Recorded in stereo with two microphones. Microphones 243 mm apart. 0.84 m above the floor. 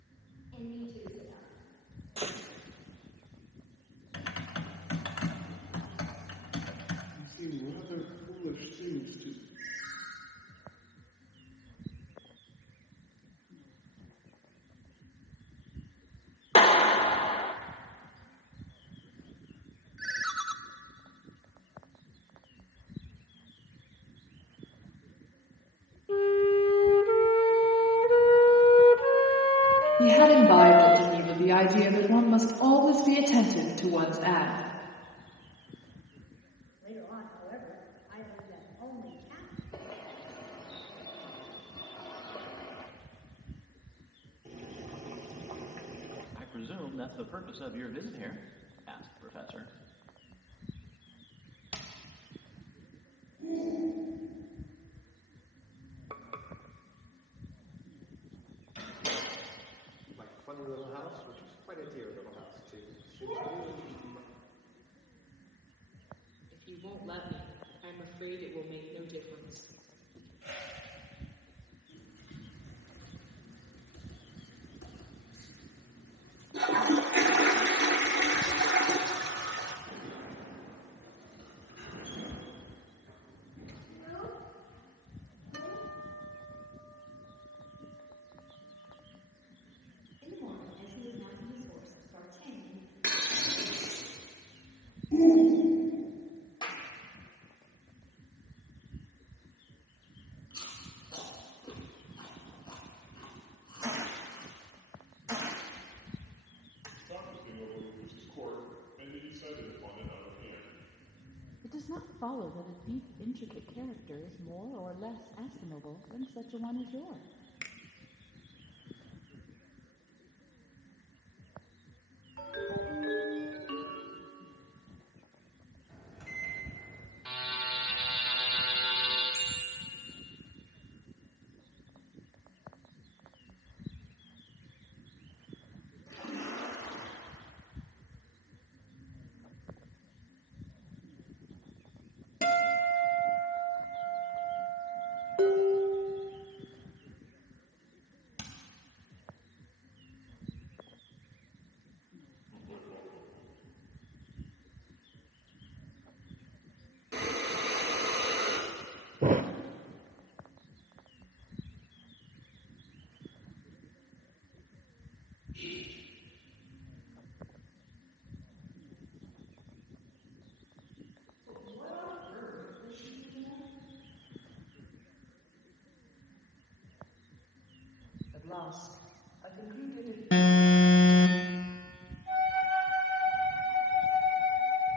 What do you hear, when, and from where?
0.5 s a woman speaking: 25° left (ahead or behind), 6 m
2.2 s a gunshot: 25° right (ahead or behind), 0.8 m
4.1 s typing on a keyboard: 65° left (ahead or behind), 0.8 m
7.2 s a man speaking: 35° left (ahead or behind), 2.5 m
9.6 s a ringtone: 70° right (ahead or behind), 2.5 m
16.6 s a clap: 25° left (ahead or behind), 0.6 m
20.0 s a ringtone: 5° right (ahead or behind), 0.6 m
26.1 s a flute: 25° left (ahead or behind), 0.5 m
30.0 s a woman speaking: 40° left (ahead or behind), 1.7 m
36.8 s a woman speaking: 70° left (ahead or behind), 3 m
39.7 s a bird: 15° left (ahead or behind), 1.2 m
44.5 s boiling: 30° right (ahead or behind), 0.9 m
46.4 s a man speaking: 5° right (ahead or behind), 1.3 m
51.7 s hammering: 25° right (ahead or behind), 1.5 m
53.4 s a shout: 55° right (ahead or behind), 7.5 m
56.1 s frying: 20° right (ahead or behind), 0.8 m
58.8 s a door slam: 30° left (ahead or behind), 5.5 m
60.2 s a man speaking: centre (ahead or behind), 3 m
63.2 s a child speaking: 45° right (ahead or behind), 5 m
66.5 s a woman speaking: 20° right (ahead or behind), 2.5 m
70.4 s a whoosh: 75° right (ahead or behind), 3 m
71.9 s writing: 65° left (ahead or behind), 7 m
76.5 s a toilet flushing: 45° right (ahead or behind), 0.9 m
79.9 s a sliding door: 50° right (ahead or behind), 3 m
83.9 s a child speaking: 80° left, 1.6 m
85.5 s a guitar: 70° right (ahead or behind), 1.0 m
90.2 s a woman speaking: 30° right (ahead or behind), 7.5 m
93.0 s breaking glass: 60° right (ahead or behind), 5.5 m
95.1 s a shout: 35° left (ahead or behind), 2.5 m
96.6 s a clap: 20° left (ahead or behind), 2.0 m
100.5 s chewing: 20° left (ahead or behind), 3.5 m
103.8 s a gunshot: 15° right (ahead or behind), 2.5 m
107.0 s a man speaking: 30° right (ahead or behind), 5 m
111.6 s a woman speaking: 15° left (ahead or behind), 0.6 m
117.6 s a finger snap: 50° left (ahead or behind), 0.7 m
122.4 s a ringtone: 85° right, 3 m
125.9 s a microwave: centre (ahead or behind), 4 m
127.2 s a buzzer: 5° right (ahead or behind), 6 m
129.3 s a bicycle bell: 65° left (ahead or behind), 5.5 m
136.1 s a splash: 15° left (ahead or behind), 5 m
142.4 s a guitar: 35° left (ahead or behind), 1.4 m
145.4 s dishes clattering: 85° right, 1.3 m
148.4 s hammering: 30° left (ahead or behind), 1.8 m
152.5 s laughter: 30° left (ahead or behind), 5 m
157.1 s breathing: 45° right (ahead or behind), 1.1 m
159.2 s a thud: 35° right (ahead or behind), 0.6 m
165.5 s whispering: 65° left (ahead or behind), 2.5 m
171.5 s a woman speaking: 75° right (ahead or behind), 5.5 m
178.3 s a woman speaking: 15° left (ahead or behind), 3 m
180.3 s an alarm: 55° left (ahead or behind), 0.9 m
182.3 s a flute: 25° right (ahead or behind), 6 m